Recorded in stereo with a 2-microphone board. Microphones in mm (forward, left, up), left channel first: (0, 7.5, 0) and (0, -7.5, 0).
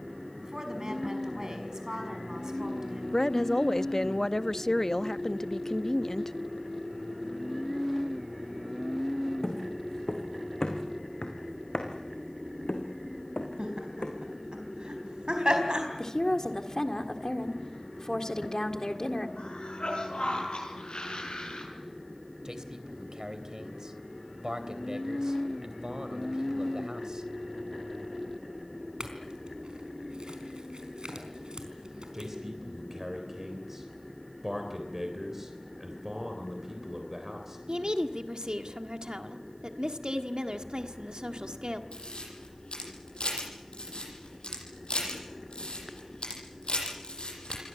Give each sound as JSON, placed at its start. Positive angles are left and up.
{"t": 0.4, "sound": "a woman speaking", "side_deg": -40, "distance_m": 6.0}
{"t": 3.1, "sound": "a woman speaking", "side_deg": 30, "distance_m": 0.6}
{"t": 9.4, "sound": "footsteps", "side_deg": 35, "distance_m": 4.5}
{"t": 13.6, "sound": "laughter", "side_deg": -75, "distance_m": 4.5}
{"t": 16.0, "sound": "a woman speaking", "side_deg": 40, "distance_m": 1.9}
{"t": 19.4, "sound": "a cough", "side_deg": 80, "distance_m": 8.0}
{"t": 22.4, "sound": "a man speaking", "side_deg": -45, "distance_m": 3.0}
{"t": 29.0, "sound": "a clink", "side_deg": -65, "distance_m": 4.5}
{"t": 32.1, "sound": "a man speaking", "side_deg": -20, "distance_m": 3.5}
{"t": 37.7, "sound": "a woman speaking", "side_deg": -60, "distance_m": 1.8}
{"t": 41.9, "sound": "a camera shutter", "side_deg": 80, "distance_m": 9.5}